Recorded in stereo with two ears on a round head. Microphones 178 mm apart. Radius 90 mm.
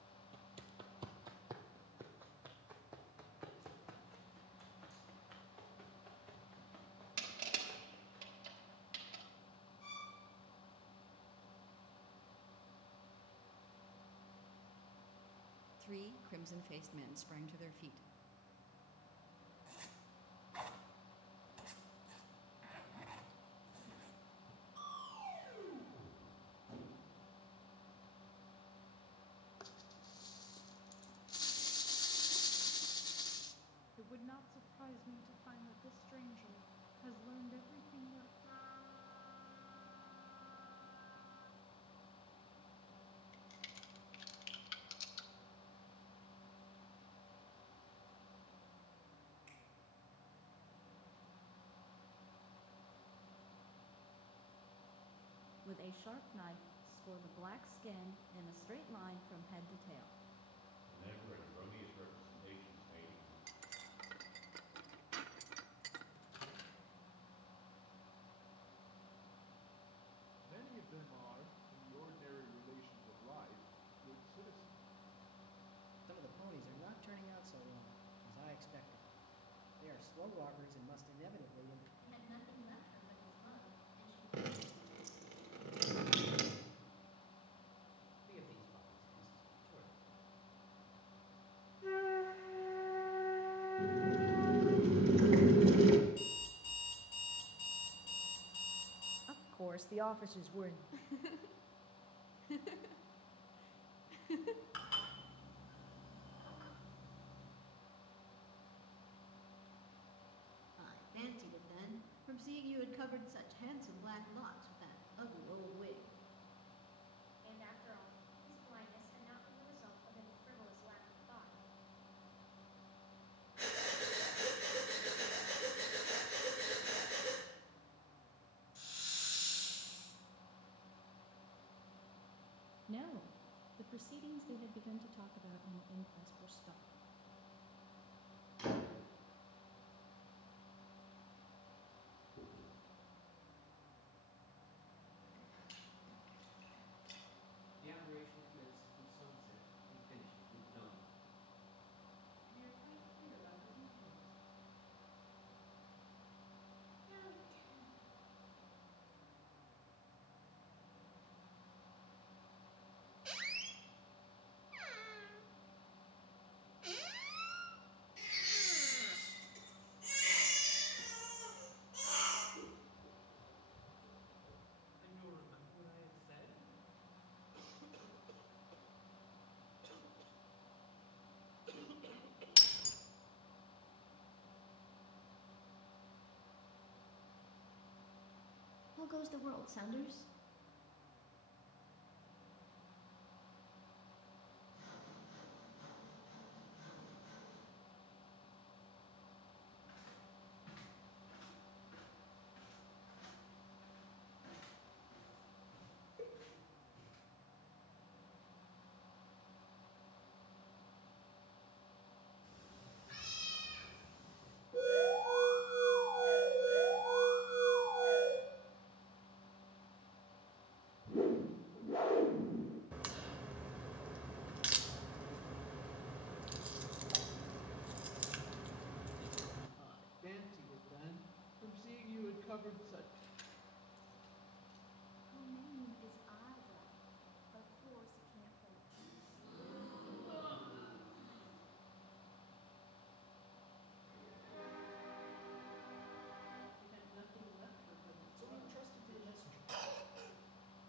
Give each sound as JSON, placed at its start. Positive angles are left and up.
{"t": 0.3, "sound": "footsteps", "side_deg": -30, "distance_m": 1.0}
{"t": 7.2, "sound": "crushing", "side_deg": -40, "distance_m": 1.3}
{"t": 9.8, "sound": "a violin", "side_deg": 70, "distance_m": 5.0}
{"t": 15.8, "sound": "a woman speaking", "side_deg": -35, "distance_m": 0.6}
{"t": 19.7, "sound": "a zipper", "side_deg": -5, "distance_m": 1.4}
{"t": 24.8, "sound": "crushing", "side_deg": -15, "distance_m": 3.0}
{"t": 29.6, "sound": "a rattle", "side_deg": 20, "distance_m": 0.6}
{"t": 34.0, "sound": "a woman speaking", "side_deg": 5, "distance_m": 0.6}
{"t": 38.4, "sound": "a trumpet", "side_deg": 55, "distance_m": 1.4}
{"t": 43.3, "sound": "a crack", "side_deg": 75, "distance_m": 0.8}
{"t": 49.5, "sound": "a finger snap", "side_deg": -10, "distance_m": 3.5}
{"t": 55.6, "sound": "a woman speaking", "side_deg": -10, "distance_m": 0.7}
{"t": 60.9, "sound": "a man speaking", "side_deg": -20, "distance_m": 3.5}
{"t": 63.5, "sound": "cutlery clinking", "side_deg": -65, "distance_m": 0.5}
{"t": 66.2, "sound": "a microwave", "side_deg": 75, "distance_m": 1.1}
{"t": 70.4, "sound": "a man speaking", "side_deg": -20, "distance_m": 0.8}
{"t": 76.1, "sound": "a man speaking", "side_deg": -45, "distance_m": 1.2}
{"t": 82.0, "sound": "a woman speaking", "side_deg": 75, "distance_m": 4.0}
{"t": 84.3, "sound": "dripping", "side_deg": -80, "distance_m": 1.6}
{"t": 88.3, "sound": "a man speaking", "side_deg": 5, "distance_m": 3.0}
{"t": 91.8, "sound": "a flute", "side_deg": 10, "distance_m": 0.5}
{"t": 93.8, "sound": "boiling", "side_deg": -35, "distance_m": 1.9}
{"t": 96.1, "sound": "an alarm clock", "side_deg": 80, "distance_m": 4.5}
{"t": 99.3, "sound": "a woman speaking", "side_deg": -5, "distance_m": 0.7}
{"t": 100.9, "sound": "a giggle", "side_deg": 35, "distance_m": 0.6}
{"t": 104.7, "sound": "dishes clattering", "side_deg": 80, "distance_m": 2.5}
{"t": 110.8, "sound": "a woman speaking", "side_deg": -75, "distance_m": 1.6}
{"t": 117.4, "sound": "a woman speaking", "side_deg": -15, "distance_m": 3.5}
{"t": 123.6, "sound": "breathing", "side_deg": 10, "distance_m": 7.0}
{"t": 128.8, "sound": "a hiss", "side_deg": 75, "distance_m": 4.0}
{"t": 132.9, "sound": "a woman speaking", "side_deg": -25, "distance_m": 0.6}
{"t": 138.6, "sound": "a door slam", "side_deg": 5, "distance_m": 5.5}
{"t": 142.4, "sound": "chewing", "side_deg": 65, "distance_m": 5.0}
{"t": 147.8, "sound": "a man speaking", "side_deg": 15, "distance_m": 5.5}
{"t": 152.5, "sound": "a woman speaking", "side_deg": 40, "distance_m": 6.0}
{"t": 157.1, "sound": "a child speaking", "side_deg": -30, "distance_m": 1.8}
{"t": 163.2, "sound": "a squeak", "side_deg": -5, "distance_m": 0.6}
{"t": 168.2, "sound": "a baby crying", "side_deg": 40, "distance_m": 7.5}
{"t": 172.5, "sound": "scissors", "side_deg": 70, "distance_m": 1.6}
{"t": 175.0, "sound": "a woman speaking", "side_deg": 75, "distance_m": 2.5}
{"t": 177.5, "sound": "a cough", "side_deg": -70, "distance_m": 1.2}
{"t": 182.6, "sound": "breaking glass", "side_deg": 30, "distance_m": 0.9}
{"t": 189.0, "sound": "a woman speaking", "side_deg": 40, "distance_m": 1.2}
{"t": 194.7, "sound": "sawing", "side_deg": 60, "distance_m": 3.5}
{"t": 199.7, "sound": "footsteps", "side_deg": 80, "distance_m": 4.0}
{"t": 206.2, "sound": "a cowbell", "side_deg": 15, "distance_m": 3.0}
{"t": 212.4, "sound": "a cat meowing", "side_deg": 50, "distance_m": 4.0}
{"t": 214.7, "sound": "an alarm", "side_deg": 15, "distance_m": 8.0}
{"t": 221.1, "sound": "a whoosh", "side_deg": 25, "distance_m": 1.4}
{"t": 222.9, "sound": "a crack", "side_deg": -10, "distance_m": 0.6}
{"t": 229.8, "sound": "a woman speaking", "side_deg": 0, "distance_m": 1.4}
{"t": 233.2, "sound": "keys jangling", "side_deg": 60, "distance_m": 2.5}
{"t": 235.3, "sound": "a woman speaking", "side_deg": 10, "distance_m": 1.3}
{"t": 238.9, "sound": "a gasp", "side_deg": 30, "distance_m": 5.5}
{"t": 244.1, "sound": "a bell", "side_deg": 5, "distance_m": 8.0}
{"t": 246.8, "sound": "a woman speaking", "side_deg": -20, "distance_m": 2.5}
{"t": 248.4, "sound": "a man speaking", "side_deg": -25, "distance_m": 3.0}
{"t": 249.7, "sound": "a cough", "side_deg": -45, "distance_m": 1.6}